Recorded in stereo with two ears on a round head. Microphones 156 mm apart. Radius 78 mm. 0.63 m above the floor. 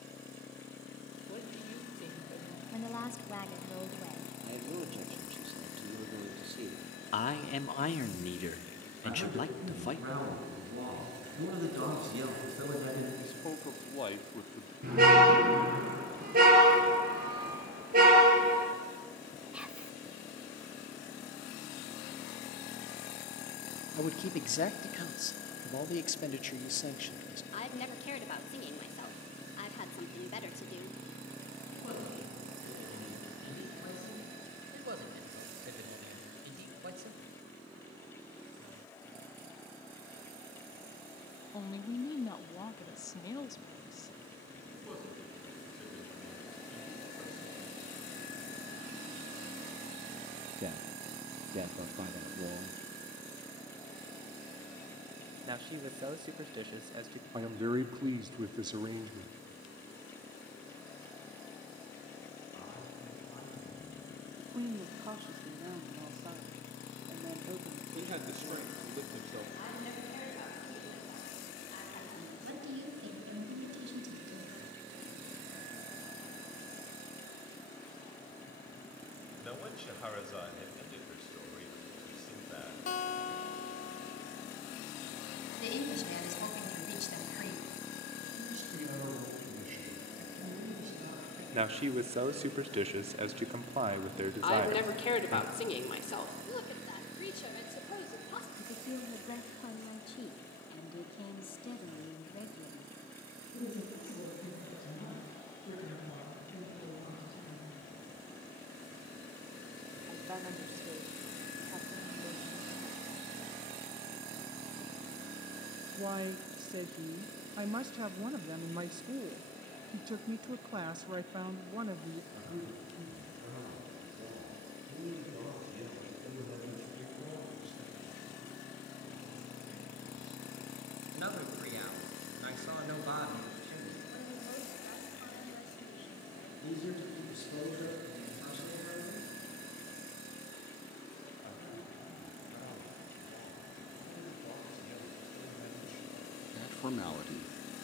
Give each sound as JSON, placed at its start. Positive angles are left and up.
{"t": 1.3, "sound": "a woman speaking", "side_deg": 40, "distance_m": 2.5}
{"t": 2.7, "sound": "a woman speaking", "side_deg": 15, "distance_m": 1.2}
{"t": 4.4, "sound": "a man speaking", "side_deg": -35, "distance_m": 1.5}
{"t": 7.1, "sound": "a man speaking", "side_deg": 40, "distance_m": 1.1}
{"t": 9.0, "sound": "a man speaking", "side_deg": -75, "distance_m": 6.0}
{"t": 13.2, "sound": "a man speaking", "side_deg": 30, "distance_m": 1.1}
{"t": 14.8, "sound": "a car horn", "side_deg": -55, "distance_m": 5.5}
{"t": 19.5, "sound": "whispering", "side_deg": -5, "distance_m": 0.6}
{"t": 23.9, "sound": "a man speaking", "side_deg": 45, "distance_m": 0.8}
{"t": 27.5, "sound": "a woman speaking", "side_deg": 35, "distance_m": 1.4}
{"t": 31.7, "sound": "a man speaking", "side_deg": 85, "distance_m": 9.0}
{"t": 34.7, "sound": "a man speaking", "side_deg": -60, "distance_m": 2.5}
{"t": 41.5, "sound": "a woman speaking", "side_deg": 20, "distance_m": 0.7}
{"t": 44.7, "sound": "a man speaking", "side_deg": 5, "distance_m": 7.0}
{"t": 50.6, "sound": "a man speaking", "side_deg": -35, "distance_m": 0.6}
{"t": 55.5, "sound": "a man speaking", "side_deg": -25, "distance_m": 0.6}
{"t": 57.3, "sound": "a man speaking", "side_deg": -25, "distance_m": 0.9}
{"t": 62.5, "sound": "a man speaking", "side_deg": 25, "distance_m": 8.5}
{"t": 64.4, "sound": "a woman speaking", "side_deg": -25, "distance_m": 1.0}
{"t": 68.0, "sound": "a man speaking", "side_deg": -40, "distance_m": 1.4}
{"t": 69.5, "sound": "a woman speaking", "side_deg": 40, "distance_m": 4.5}
{"t": 72.4, "sound": "a woman speaking", "side_deg": -75, "distance_m": 5.0}
{"t": 79.4, "sound": "a man speaking", "side_deg": 5, "distance_m": 3.0}
{"t": 82.9, "sound": "a guitar", "side_deg": 45, "distance_m": 0.7}
{"t": 85.6, "sound": "a woman speaking", "side_deg": 70, "distance_m": 3.5}
{"t": 88.3, "sound": "a man speaking", "side_deg": -45, "distance_m": 5.5}
{"t": 91.5, "sound": "a man speaking", "side_deg": -35, "distance_m": 1.2}
{"t": 94.4, "sound": "a woman speaking", "side_deg": 35, "distance_m": 2.5}
{"t": 96.5, "sound": "a woman speaking", "side_deg": 30, "distance_m": 2.0}
{"t": 98.6, "sound": "a woman speaking", "side_deg": 30, "distance_m": 1.3}
{"t": 103.5, "sound": "a woman speaking", "side_deg": 35, "distance_m": 7.0}
{"t": 110.1, "sound": "a woman speaking", "side_deg": -15, "distance_m": 1.5}
{"t": 116.0, "sound": "a woman speaking", "side_deg": -25, "distance_m": 0.6}
{"t": 122.3, "sound": "a man speaking", "side_deg": -40, "distance_m": 9.0}
{"t": 127.0, "sound": "a man speaking", "side_deg": -5, "distance_m": 8.5}
{"t": 131.1, "sound": "a man speaking", "side_deg": -75, "distance_m": 3.0}
{"t": 134.1, "sound": "a woman speaking", "side_deg": 75, "distance_m": 3.0}
{"t": 136.6, "sound": "a man speaking", "side_deg": 85, "distance_m": 8.0}
{"t": 141.4, "sound": "a man speaking", "side_deg": 50, "distance_m": 4.0}
{"t": 146.5, "sound": "a man speaking", "side_deg": 25, "distance_m": 0.6}